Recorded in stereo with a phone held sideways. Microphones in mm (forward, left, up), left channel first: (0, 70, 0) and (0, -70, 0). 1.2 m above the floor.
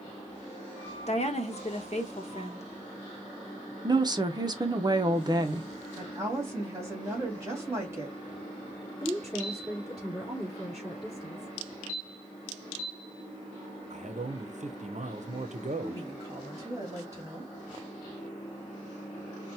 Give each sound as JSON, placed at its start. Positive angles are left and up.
{"t": 1.1, "sound": "a woman speaking", "side_deg": 50, "distance_m": 1.0}
{"t": 3.8, "sound": "a woman speaking", "side_deg": -30, "distance_m": 0.6}
{"t": 6.0, "sound": "a woman speaking", "side_deg": -20, "distance_m": 2.5}
{"t": 9.0, "sound": "a woman speaking", "side_deg": 0, "distance_m": 4.0}
{"t": 13.9, "sound": "a man speaking", "side_deg": -55, "distance_m": 0.6}
{"t": 15.8, "sound": "a woman speaking", "side_deg": -25, "distance_m": 2.5}